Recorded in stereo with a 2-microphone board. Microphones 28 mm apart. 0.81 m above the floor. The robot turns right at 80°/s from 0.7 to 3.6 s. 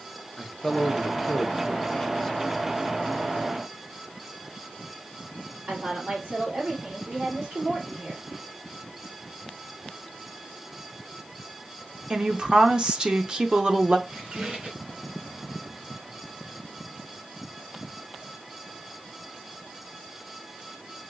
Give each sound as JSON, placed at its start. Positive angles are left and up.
{"t": 0.4, "sound": "a man speaking", "side_deg": 20, "distance_m": 0.6}
{"t": 5.7, "sound": "a woman speaking", "side_deg": -75, "distance_m": 3.0}
{"t": 12.1, "sound": "a woman speaking", "side_deg": -35, "distance_m": 0.7}
{"t": 14.1, "sound": "a squeak", "side_deg": -45, "distance_m": 2.5}